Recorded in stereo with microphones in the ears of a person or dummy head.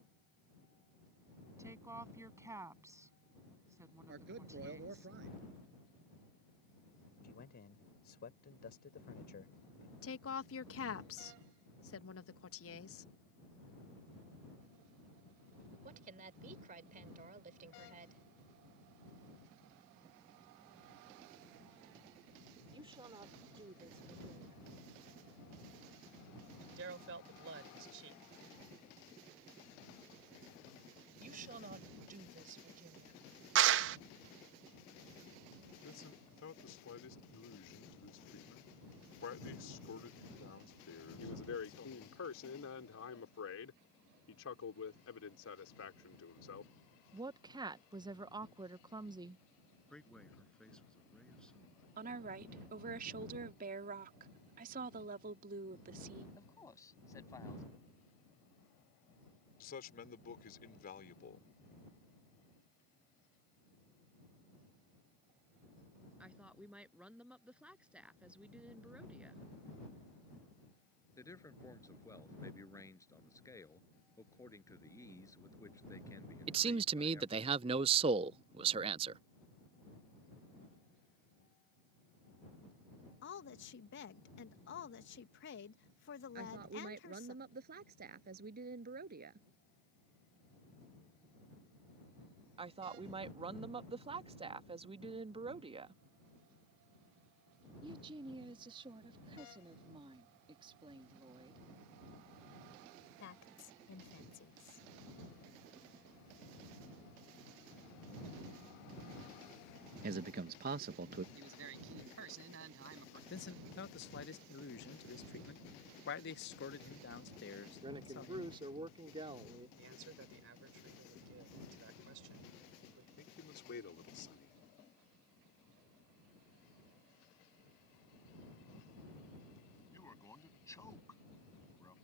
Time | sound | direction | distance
1.6 | a woman speaking | 15° right (ahead or behind) | ?
4.1 | a man speaking | 65° right (ahead or behind) | ?
7.2 | a man speaking | 55° left (ahead or behind) | ?
10.0 | a woman speaking | 70° left (ahead or behind) | ?
15.8 | a woman speaking | 50° right (ahead or behind) | ?
22.7 | a woman speaking | 20° right (ahead or behind) | ?
26.8 | a man speaking | 70° right (ahead or behind) | ?
31.2 | a woman speaking | 50° right (ahead or behind) | ?
33.5 | a clap | 65° right (ahead or behind) | ?
35.8 | a man speaking | 65° left (ahead or behind) | ?
41.2 | a man speaking | 75° left (ahead or behind) | ?
47.1 | a woman speaking | 20° right (ahead or behind) | ?
49.9 | a man speaking | 5° left (ahead or behind) | ?
52.0 | a woman speaking | 50° right (ahead or behind) | ?
56.4 | a man speaking | 15° left (ahead or behind) | ?
59.6 | a man speaking | 50° left (ahead or behind) | ?
66.2 | a woman speaking | 10° right (ahead or behind) | ?
71.2 | a man speaking | 15° left (ahead or behind) | ?
76.5 | a man speaking | 25° right (ahead or behind) | ?
83.2 | a woman speaking | 65° left (ahead or behind) | ?
86.3 | a woman speaking | 50° right (ahead or behind) | ?
92.6 | a woman speaking | 30° right (ahead or behind) | ?
97.8 | a woman speaking | 30° right (ahead or behind) | ?
103.2 | a woman speaking | 65° left (ahead or behind) | ?
110.0 | a man speaking | 55° right (ahead or behind) | ?
111.3 | a man speaking | 75° right (ahead or behind) | ?
113.3 | a man speaking | 55° left (ahead or behind) | ?
117.8 | a man speaking | 30° right (ahead or behind) | ?
119.8 | a man speaking | 75° right (ahead or behind) | ?
123.2 | a man speaking | 60° left (ahead or behind) | ?
129.9 | a man speaking | 15° left (ahead or behind) | ?